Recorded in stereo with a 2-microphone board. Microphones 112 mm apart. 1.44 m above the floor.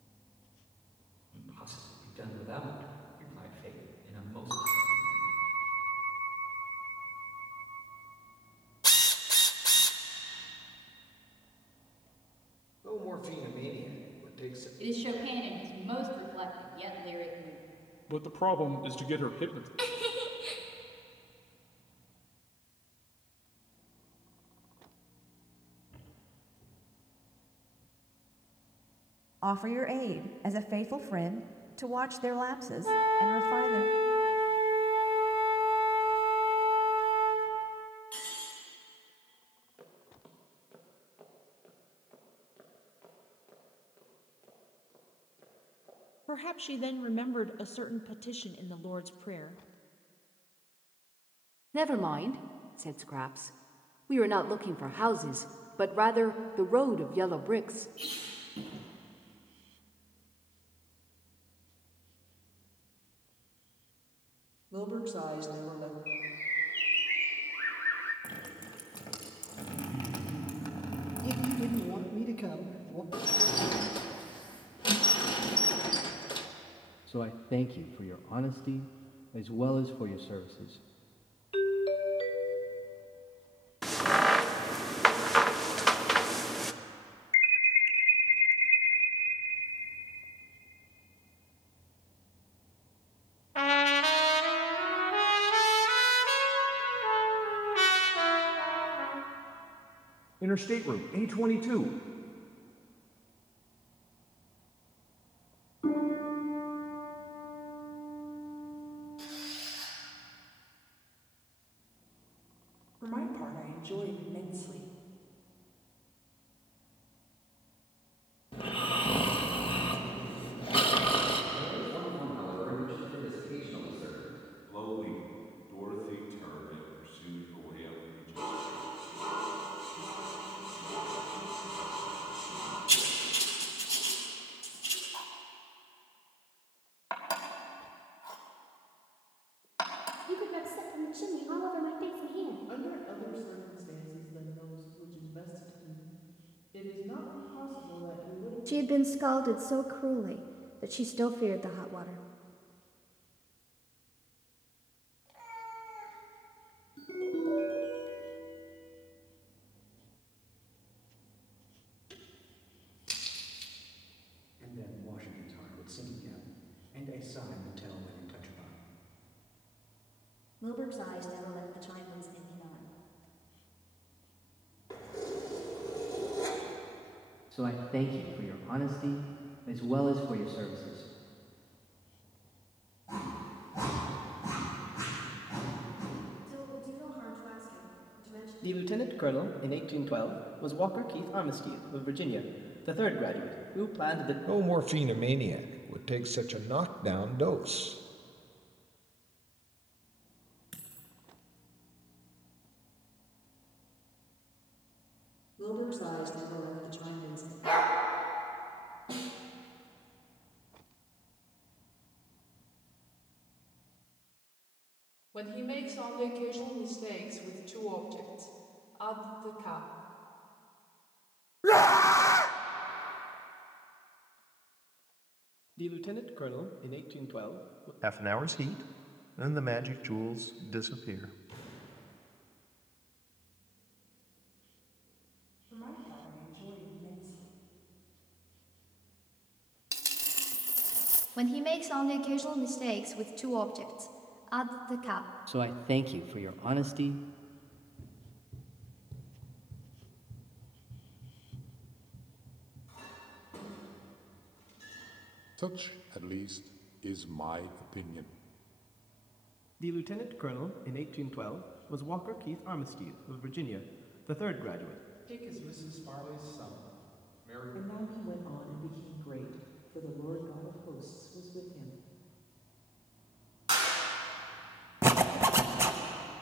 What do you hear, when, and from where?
1.3 s a man speaking: 15° right (ahead or behind), 6 m
4.5 s a bell: 60° left (ahead or behind), 4 m
8.8 s a drill: 35° left (ahead or behind), 0.9 m
12.8 s a man speaking: 40° left (ahead or behind), 4 m
14.8 s a woman speaking: 65° right (ahead or behind), 3.5 m
18.1 s a man speaking: 80° left, 1.1 m
19.8 s a giggle: 5° left (ahead or behind), 2.5 m
25.9 s footsteps: 75° left (ahead or behind), 5 m; by 27.9 s 55° left (ahead or behind), 5.5 m
29.4 s a woman speaking: 25° right (ahead or behind), 0.7 m
32.8 s a flute: 50° right (ahead or behind), 1.2 m
38.1 s cutlery clinking: 15° left (ahead or behind), 6.5 m
39.8 s footsteps: 5° right (ahead or behind), 4 m; by 46.0 s 30° left (ahead or behind), 9 m
46.3 s a woman speaking: 70° left (ahead or behind), 0.7 m
51.7 s a woman speaking: 15° right (ahead or behind), 0.6 m
58.0 s a squeak: 60° right (ahead or behind), 8 m
64.7 s a woman speaking: 50° right (ahead or behind), 3 m
66.1 s a bird: 20° left (ahead or behind), 1.1 m
68.2 s dripping: 45° left (ahead or behind), 2.5 m
71.2 s a man speaking: 15° left (ahead or behind), 2.5 m
73.1 s dishes clattering: 45° left (ahead or behind), 1.3 m
77.1 s a man speaking: 60° left (ahead or behind), 0.5 m
81.5 s a doorbell: 55° left (ahead or behind), 0.9 m
83.8 s a crack: centre (ahead or behind), 0.8 m
87.3 s an alarm: 60° left (ahead or behind), 2 m
93.5 s a trumpet: 85° left, 1.9 m
100.4 s a man speaking: 15° left (ahead or behind), 0.9 m
105.8 s a piano: 55° left (ahead or behind), 5 m
109.2 s a squeak: centre (ahead or behind), 7 m
113.0 s a woman speaking: 20° left (ahead or behind), 4 m
118.5 s snoring: 50° left (ahead or behind), 1.5 m
121.5 s a man speaking: 5° right (ahead or behind), 6.5 m
124.7 s a man speaking: 85° left, 8.5 m
128.4 s dishes clattering: centre (ahead or behind), 8 m
132.9 s writing: 65° left (ahead or behind), 4 m
135.1 s cutlery clinking: 40° left (ahead or behind), 2.5 m
140.3 s a woman speaking: 55° right (ahead or behind), 2 m
142.7 s a woman speaking: 70° left (ahead or behind), 3.5 m
148.7 s a woman speaking: 25° right (ahead or behind), 0.7 m
155.2 s a cat meowing: centre (ahead or behind), 4.5 m
157.0 s a ringtone: 55° left (ahead or behind), 5 m
162.1 s a crack: 10° left (ahead or behind), 4 m
164.6 s a man speaking: 5° left (ahead or behind), 5.5 m
170.6 s a woman speaking: 60° left (ahead or behind), 3 m
174.9 s keys jangling: 35° left (ahead or behind), 3 m
177.5 s a man speaking: 5° left (ahead or behind), 1.9 m
183.1 s a whoosh: 30° left (ahead or behind), 8 m
186.5 s a woman speaking: centre (ahead or behind), 9 m
188.6 s a man speaking: 45° left (ahead or behind), 1.8 m
194.5 s a man speaking: 70° right (ahead or behind), 0.8 m
200.7 s a dropped coin: centre (ahead or behind), 2.5 m
205.6 s a woman speaking: 60° left (ahead or behind), 5 m
207.6 s a dog barking: 50° left (ahead or behind), 6.5 m
209.1 s a snare drum: 45° right (ahead or behind), 2.5 m
215.3 s a woman speaking: 60° left (ahead or behind), 4 m
221.6 s a scream: 25° left (ahead or behind), 0.6 m
225.8 s a man speaking: 50° left (ahead or behind), 1.1 m
228.0 s a man speaking: 25° right (ahead or behind), 0.7 m
231.5 s an explosion: 80° left, 5.5 m
235.7 s a woman speaking: 35° left (ahead or behind), 8 m
239.9 s a dropped coin: 25° right (ahead or behind), 0.8 m
241.4 s a woman speaking: 5° left (ahead or behind), 1.6 m
245.5 s a man speaking: 70° right (ahead or behind), 0.7 m
247.7 s running footsteps: 15° right (ahead or behind), 1.9 m; by 252.8 s 60° right (ahead or behind), 6.5 m
252.9 s a clink: 85° left, 7.5 m
255.6 s a man speaking: 45° right (ahead or behind), 0.7 m
259.8 s a man speaking: 20° left (ahead or behind), 1.1 m
265.3 s a man speaking: 5° right (ahead or behind), 6.5 m
267.8 s a woman speaking: 75° left (ahead or behind), 2.5 m
273.7 s a clap: 40° right (ahead or behind), 9 m
275.0 s a zipper: 20° right (ahead or behind), 1.0 m